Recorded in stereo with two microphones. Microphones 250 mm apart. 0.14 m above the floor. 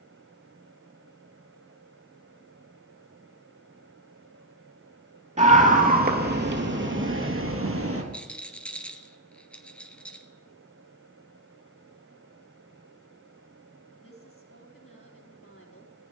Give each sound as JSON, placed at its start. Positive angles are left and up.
{"t": 5.4, "sound": "a scream", "side_deg": -25, "distance_m": 3.0}
{"t": 8.1, "sound": "a rattle", "side_deg": 5, "distance_m": 1.3}
{"t": 14.0, "sound": "a woman speaking", "side_deg": 55, "distance_m": 4.0}